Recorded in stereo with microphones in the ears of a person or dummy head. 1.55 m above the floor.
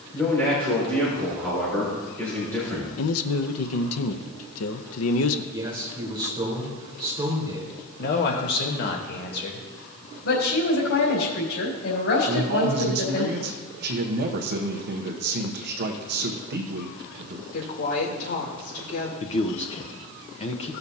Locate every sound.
0.1 s a man speaking: 20° left (ahead or behind), 4 m
3.0 s a man speaking: 80° left, 0.7 m
5.5 s a man speaking: 15° right (ahead or behind), 3.5 m
8.0 s a man speaking: 65° left (ahead or behind), 1.2 m
10.2 s a woman speaking: 75° left (ahead or behind), 3.5 m
12.3 s a man speaking: 45° right (ahead or behind), 1.0 m
17.5 s a woman speaking: 70° left (ahead or behind), 4.5 m
19.2 s a man speaking: 40° left (ahead or behind), 0.9 m